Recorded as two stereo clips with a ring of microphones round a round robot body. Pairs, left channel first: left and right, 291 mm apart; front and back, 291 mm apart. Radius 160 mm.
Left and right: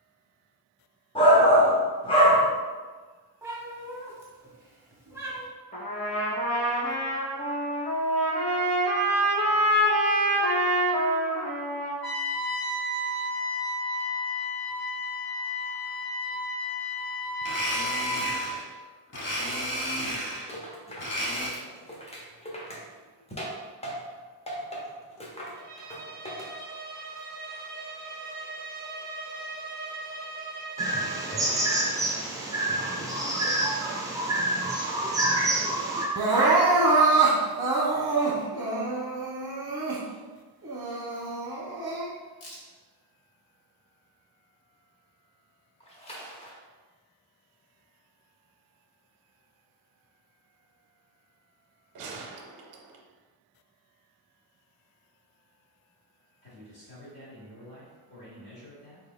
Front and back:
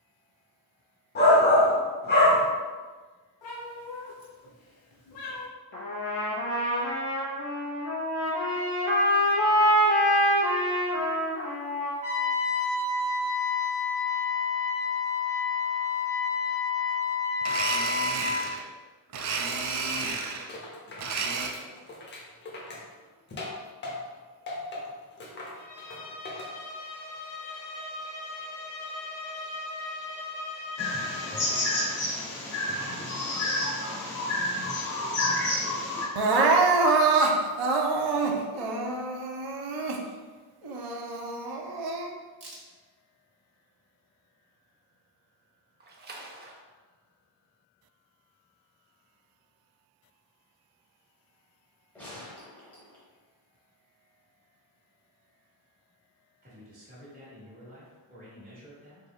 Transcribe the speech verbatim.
Have you discovered that in your life, or any measure of that?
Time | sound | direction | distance
1.1 | a shout | 30° left | 1.0 m
3.4 | a cat meowing | 10° right | 1.3 m
5.7 | a trumpet | 25° left | 1.7 m
12.0 | a trumpet | 120° left | 2.0 m
17.4 | a blender | 145° left | 0.5 m
20.5 | a rattle | 30° left | 0.9 m
25.5 | a violin | 30° right | 2.0 m
30.8 | a bird | 15° right | 1.0 m
36.1 | crying | 170° right | 0.5 m
42.4 | a crack | 130° left | 1.3 m
45.8 | a splash | 150° left | 0.7 m
52.0 | a gunshot | 85° right | 0.7 m
56.4 | a man speaking | 130° left | 1.5 m